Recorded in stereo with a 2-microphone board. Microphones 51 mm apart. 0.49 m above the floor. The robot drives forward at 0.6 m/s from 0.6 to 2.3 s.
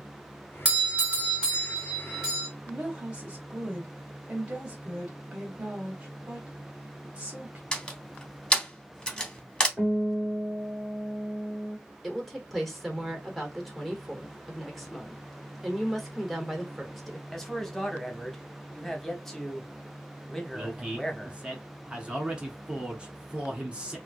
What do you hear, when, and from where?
0.7 s a doorbell: 25° right (ahead or behind), 1.2 m; by 2.5 s 15° right (ahead or behind), 1.6 m
2.7 s a woman speaking: 25° right (ahead or behind), 1.2 m
7.7 s a door slam: 15° left (ahead or behind), 0.9 m
9.8 s a guitar: 10° left (ahead or behind), 2 m
12.0 s a woman speaking: centre (ahead or behind), 1.3 m
17.3 s a man speaking: 10° left (ahead or behind), 0.8 m
20.5 s a man speaking: 20° right (ahead or behind), 1.1 m